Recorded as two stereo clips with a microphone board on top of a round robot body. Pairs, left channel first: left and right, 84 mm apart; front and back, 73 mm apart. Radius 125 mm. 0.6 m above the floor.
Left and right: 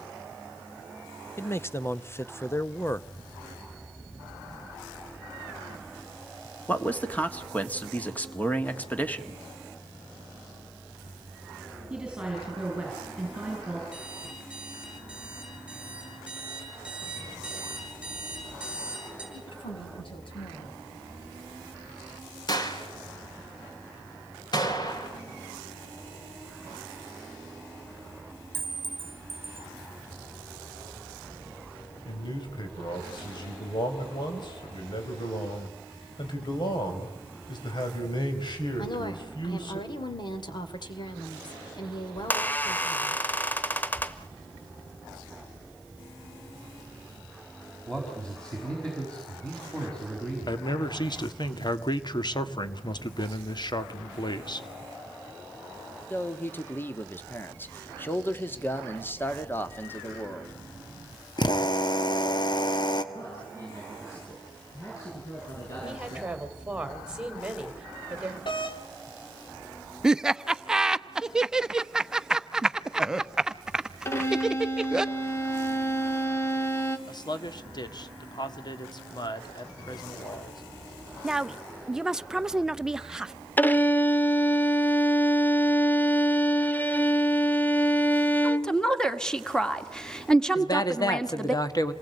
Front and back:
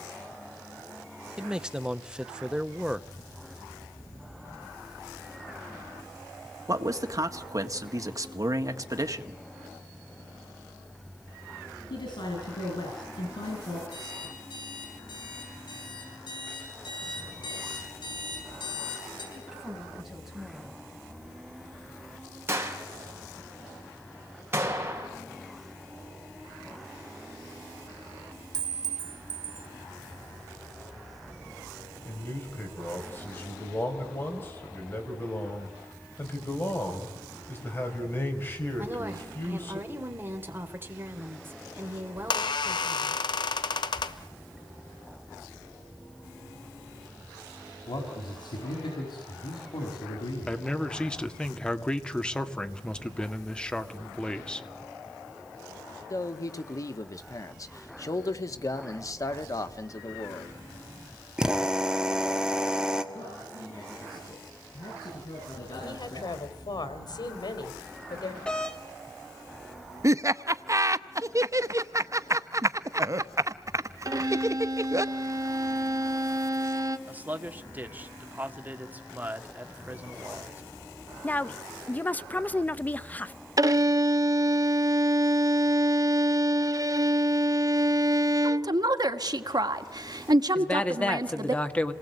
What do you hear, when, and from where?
1.4 s a man speaking: 115° left, 0.9 m
6.7 s a man speaking: 160° left, 1.8 m
11.9 s a woman speaking: 10° right, 5.5 m
13.9 s an alarm clock: 10° right, 8.5 m
19.3 s a woman speaking: 95° left, 6 m
22.5 s a gunshot: 125° left, 4.5 m
28.5 s a clink: 155° right, 1.3 m
32.0 s a man speaking: 60° left, 4.5 m
38.8 s a woman speaking: 120° left, 2.5 m
42.2 s a squeak: 20° left, 0.8 m
47.9 s a man speaking: 10° left, 5 m
50.5 s a man speaking: 75° left, 1.9 m
56.1 s a man speaking: 30° left, 1.7 m
61.4 s a drill: 105° left, 1.8 m
63.1 s a man speaking: 35° left, 9 m
65.8 s a woman speaking: 10° right, 3 m
68.5 s a doorbell: 75° left, 2.5 m
70.0 s laughter: 170° right, 0.8 m
74.0 s a violin: 150° left, 1.7 m
77.1 s a man speaking: 115° left, 1.7 m
81.2 s a woman speaking: 15° right, 0.8 m
83.6 s a violin: 155° left, 1.0 m
88.4 s a woman speaking: 170° left, 1.8 m
90.5 s a man speaking: 65° left, 1.7 m